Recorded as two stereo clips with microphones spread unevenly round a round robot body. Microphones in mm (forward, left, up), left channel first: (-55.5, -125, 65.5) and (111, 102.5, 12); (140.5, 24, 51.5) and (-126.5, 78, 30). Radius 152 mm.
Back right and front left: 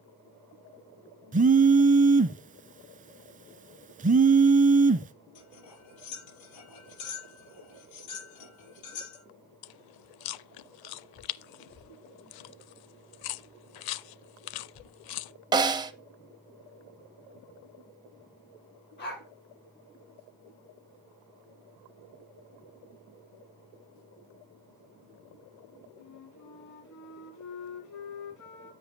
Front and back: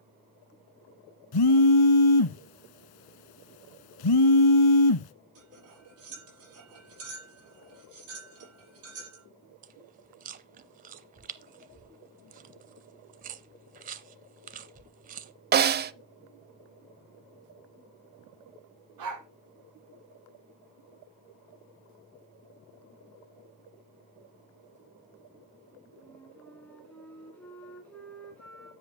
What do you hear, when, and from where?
1.3 s a phone buzzing: 15° right, 0.8 m
5.3 s cutlery clinking: 145° right, 7 m
9.6 s chewing: 135° right, 0.5 m
15.5 s a snare drum: 120° left, 0.6 m
19.0 s a dog barking: 175° left, 5 m
26.0 s a flute: 100° right, 2.5 m